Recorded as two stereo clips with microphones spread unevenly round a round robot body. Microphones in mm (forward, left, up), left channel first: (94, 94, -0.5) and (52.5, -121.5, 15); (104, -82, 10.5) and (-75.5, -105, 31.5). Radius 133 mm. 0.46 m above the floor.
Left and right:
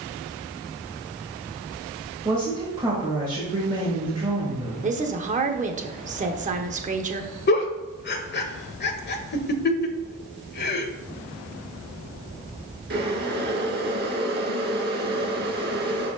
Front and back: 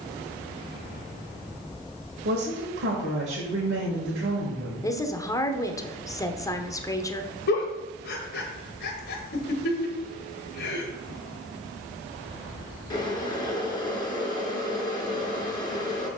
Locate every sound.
2.2 s a woman speaking: straight behind, 1.7 m
4.8 s a woman speaking: 55° right, 1.1 m
7.5 s a giggle: 40° left, 1.0 m
12.9 s boiling: 60° right, 2.5 m